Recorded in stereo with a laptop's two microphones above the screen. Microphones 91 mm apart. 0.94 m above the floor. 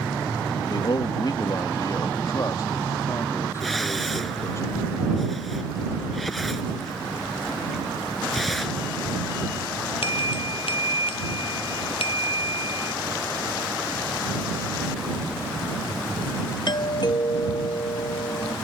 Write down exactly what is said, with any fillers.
the old Greek line, you know, the trust.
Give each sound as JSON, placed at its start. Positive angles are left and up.
{"t": 0.7, "sound": "a man speaking", "side_deg": 60}
{"t": 3.6, "sound": "a whoosh", "side_deg": 0}
{"t": 10.0, "sound": "a bell", "side_deg": 80}
{"t": 16.7, "sound": "a doorbell", "side_deg": 55}